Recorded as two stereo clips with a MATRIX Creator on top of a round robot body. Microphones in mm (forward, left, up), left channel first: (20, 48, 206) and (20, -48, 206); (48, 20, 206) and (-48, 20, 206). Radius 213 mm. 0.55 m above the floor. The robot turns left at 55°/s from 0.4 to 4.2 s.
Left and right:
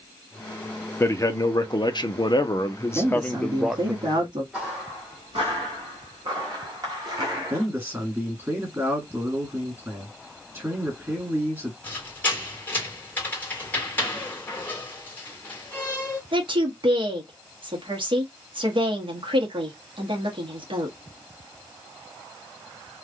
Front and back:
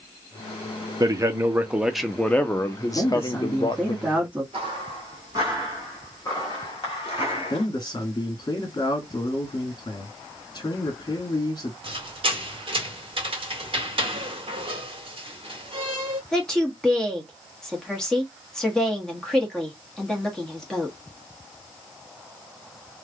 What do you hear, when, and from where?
1.0 s a man speaking: 145° left, 0.9 m; by 4.0 s 15° right, 0.9 m
3.0 s a man speaking: 40° right, 1.8 m; by 4.4 s 110° right, 1.8 m
4.5 s footsteps: 170° right, 0.9 m; by 7.7 s 35° right, 1.5 m
7.5 s a man speaking: 30° right, 2 m
11.8 s a squeak: 160° left, 1.3 m
16.3 s a woman speaking: 80° right, 1.3 m